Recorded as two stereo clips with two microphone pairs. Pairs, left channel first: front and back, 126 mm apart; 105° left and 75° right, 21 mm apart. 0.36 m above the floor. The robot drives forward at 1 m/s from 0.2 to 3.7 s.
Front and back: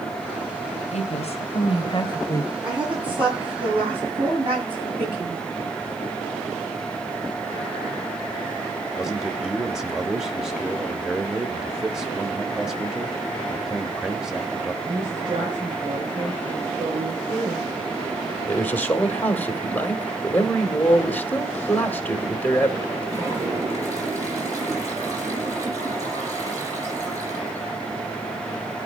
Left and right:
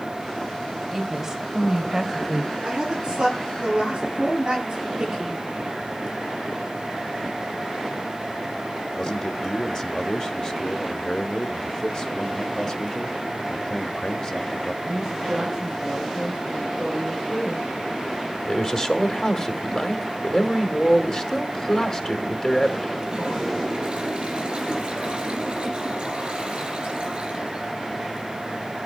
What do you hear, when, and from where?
0.9 s a woman speaking: 10° right, 2 m; by 2.5 s 50° right, 1.1 m
2.6 s a woman speaking: 125° right, 8.5 m; by 5.5 s 130° right, 9 m
9.0 s a man speaking: 95° left, 1.0 m
14.8 s a woman speaking: 135° right, 5.5 m
18.5 s a man speaking: 70° left, 1.6 m
23.1 s a toilet flushing: 120° right, 4.5 m